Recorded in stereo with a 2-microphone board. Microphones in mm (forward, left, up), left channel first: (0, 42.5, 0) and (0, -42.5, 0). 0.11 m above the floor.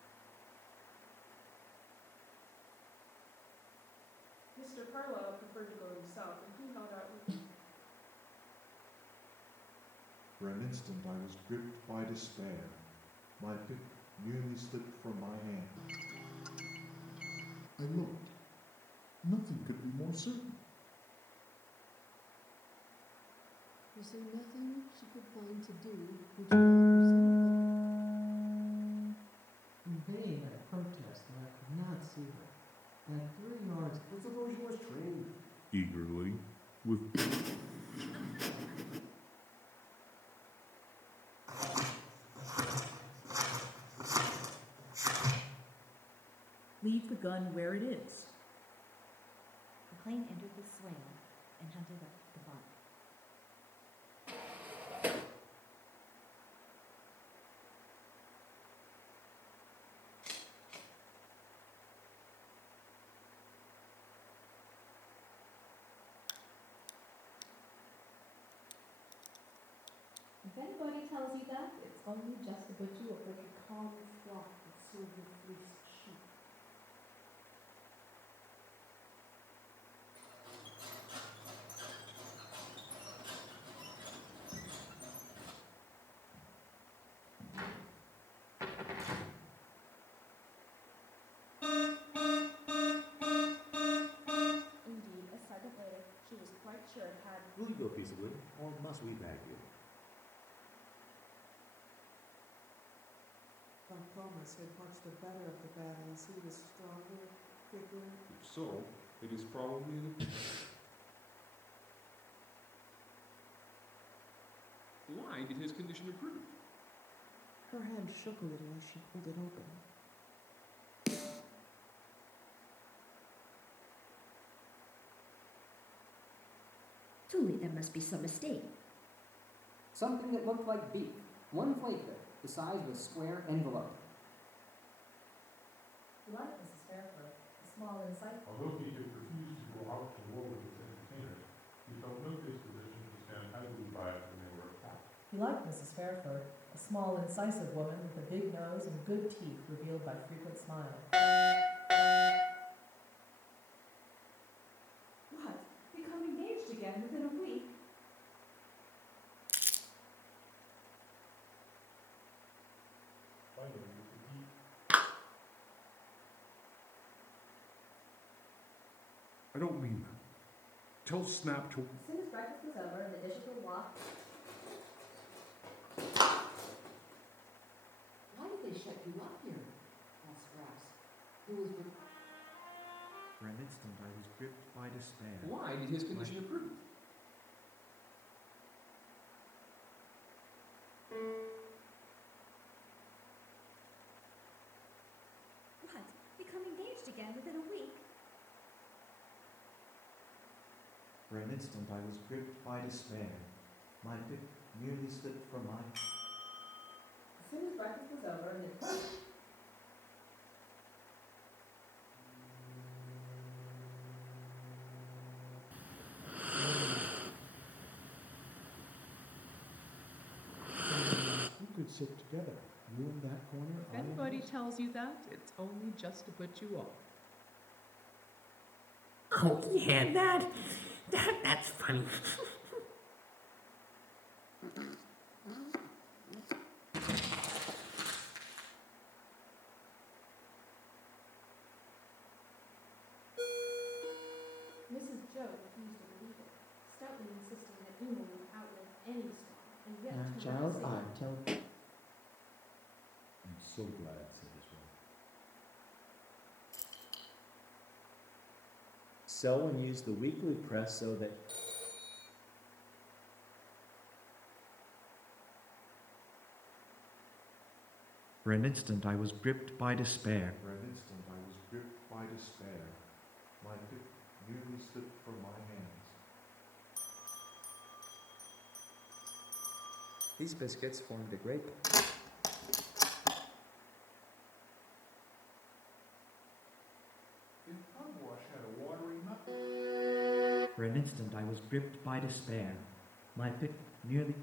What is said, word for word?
Mister Carlyle preferred to go himself, and he held out with me. For an instant I was gripped by despair. My pick nearly slipped from my hand. I looked. Nothing could be more certain. Was there nothing she could find to do which would In vain I protested I could not see her. That three yards. What's the version was trained? Eagerly, with Leave the gun where it is. McLean entered the swale and hunted up the buck. If anybody tells you that, it's only just a butcher of what you call this flock that serve with fleeced sheep. Indeed, a second later, she was quite sure it had. Will you go peaceably, or must we bag you? Thomas had much the better of the battles. He was stronger, quicker. If so, it is probably an Why did his condition improve? Her hand shook a little as she pulled it open. Truly, there must be some mistake. Something that looked like beef. One flaker, the size of a square envelope. Blunt is a sparrow, small and insightful. Although he had refused to go out to war with his entertainers, he felt no disposition to stand idly by when they were attacked. He liked Missus Fairford, a small, incisive woman with a big nose and good teeth revealed by frequent smiles. What? Become engaged again within a week? Finally, he I don't mean that. Tell Snap to... As soon as breakfast was over and the dishes were washed... Why did they shut you up here? Asked Scraps, who was with... For an instant I was gripped by despair. Why did his condition My... improve? What? Become engaged again within a week? For an instant I was gripped by despair. My pick nearly slipped from my... As soon as breakfast was over and it... We could sit together, you in that corner. If anybody tells you that, it's only just to put you off. Oh, yeah, that, that, that's funny. Missus Joe refused to believe it, stoutly insisting that Una would outlive any storm, and yet... Now, child, I tell you. I'm so glad, said his wife. Sell and use the weekly press so that For an instant I was gripped by despair. For an instant I was gripped by despair. My pick nearly slipped from my hands. These biscuits formed a great... If Pugwash had a watery mouth. For an instant I was gripped by despair. My pick nearly...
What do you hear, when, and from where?
4.6 s a woman speaking: 40° left (ahead or behind), 7.5 m
7.3 s a snare drum: 70° right (ahead or behind), 1.6 m
10.4 s a man speaking: 50° right (ahead or behind), 3 m
15.8 s a microwave: 10° right (ahead or behind), 0.9 m
17.8 s a man speaking: 50° left (ahead or behind), 2.5 m
23.9 s a woman speaking: 55° left (ahead or behind), 1.9 m
26.5 s a guitar: 30° left (ahead or behind), 0.7 m
29.9 s a woman speaking: 45° right (ahead or behind), 4.5 m
34.1 s a man speaking: 30° left (ahead or behind), 7.5 m
35.7 s a man speaking: 30° left (ahead or behind), 1.2 m
37.1 s laughter: centre (ahead or behind), 1.7 m
41.5 s scissors: 45° right (ahead or behind), 4.5 m
46.8 s a woman speaking: 25° left (ahead or behind), 1.3 m
49.9 s a woman speaking: 10° right (ahead or behind), 2.5 m
54.3 s a sliding door: 25° right (ahead or behind), 2 m
60.2 s a camera shutter: 15° left (ahead or behind), 6.5 m
66.3 s a crack: 65° left (ahead or behind), 0.6 m
70.4 s a woman speaking: 65° right (ahead or behind), 3 m
73.2 s a woman speaking: 25° right (ahead or behind), 3.5 m
80.2 s cutlery clinking: 65° right (ahead or behind), 5 m
84.5 s footsteps: 25° left (ahead or behind), 5 m; by 87.6 s 45° left (ahead or behind), 8.5 m
87.5 s a cupboard door: 35° right (ahead or behind), 5 m
91.6 s an alarm: 15° left (ahead or behind), 5 m
94.8 s a woman speaking: 60° right (ahead or behind), 5 m
97.6 s a man speaking: 35° left (ahead or behind), 2 m
103.9 s a woman speaking: 35° right (ahead or behind), 3.5 m
108.3 s a man speaking: 5° left (ahead or behind), 3 m
110.2 s breathing: 85° right, 3 m
115.1 s a man speaking: 5° left (ahead or behind), 1.9 m
117.7 s a woman speaking: 40° left (ahead or behind), 1.8 m
121.1 s a snare drum: centre (ahead or behind), 1.6 m
127.3 s a woman speaking: 15° left (ahead or behind), 1.7 m
129.9 s a man speaking: 40° right (ahead or behind), 3.5 m
136.3 s a woman speaking: 40° left (ahead or behind), 8.5 m
138.5 s a man speaking: 20° left (ahead or behind), 8 m
145.3 s a woman speaking: 30° right (ahead or behind), 3.5 m
151.1 s a fire alarm: 10° right (ahead or behind), 2.5 m
155.3 s a woman speaking: 30° left (ahead or behind), 4.5 m
159.5 s crumpling: 25° right (ahead or behind), 0.8 m
163.6 s a man speaking: 75° left (ahead or behind), 7.5 m
164.9 s a clap: 15° right (ahead or behind), 1.0 m
169.5 s a man speaking: 25° left (ahead or behind), 1.7 m
171.9 s a woman speaking: 35° left (ahead or behind), 9.5 m
173.9 s a drawer: 35° left (ahead or behind), 5 m
176.2 s a clap: 60° right (ahead or behind), 2 m
178.3 s a woman speaking: 70° right (ahead or behind), 5.5 m
181.9 s a trumpet: 60° left (ahead or behind), 5.5 m
183.4 s a man speaking: 25° right (ahead or behind), 1.7 m
185.4 s a man speaking: 50° right (ahead or behind), 5 m
191.1 s a piano: 25° left (ahead or behind), 8 m
195.8 s a woman speaking: 35° right (ahead or behind), 2.5 m
201.3 s a man speaking: 40° left (ahead or behind), 4 m
205.9 s a bell: 5° left (ahead or behind), 7 m
207.4 s a woman speaking: 70° left (ahead or behind), 9.5 m
208.8 s a sneeze: 50° right (ahead or behind), 5 m
212.1 s a microwave: 55° left (ahead or behind), 4.5 m
215.7 s snoring: 20° right (ahead or behind), 0.8 m
221.6 s a man speaking: 60° right (ahead or behind), 3 m
223.8 s a woman speaking: 10° left (ahead or behind), 1.3 m
229.3 s laughter: 25° right (ahead or behind), 1.1 m
234.6 s chopping: 50° left (ahead or behind), 1.0 m
236.9 s crumpling: 45° right (ahead or behind), 6 m
243.4 s a ringtone: 60° right (ahead or behind), 2.5 m
244.9 s a woman speaking: 15° right (ahead or behind), 6 m
250.1 s a woman speaking: 65° left (ahead or behind), 3 m
251.5 s a pop: 10° right (ahead or behind), 0.7 m
253.4 s a man speaking: 20° left (ahead or behind), 1.8 m
256.7 s keys jangling: 40° left (ahead or behind), 2 m
259.3 s a man speaking: 40° left (ahead or behind), 2.0 m
261.5 s a phone ringing: 65° right (ahead or behind), 2.5 m
268.4 s a man speaking: 15° right (ahead or behind), 1.2 m
270.6 s a man speaking: 20° left (ahead or behind), 4.5 m
277.0 s a bell: 60° left (ahead or behind), 3 m
280.4 s a man speaking: 40° right (ahead or behind), 1.4 m
281.8 s a camera shutter: 45° left (ahead or behind), 1.6 m
287.7 s a man speaking: 30° left (ahead or behind), 7 m
289.5 s a violin: 60° right (ahead or behind), 0.8 m
290.8 s a man speaking: 15° left (ahead or behind), 1.8 m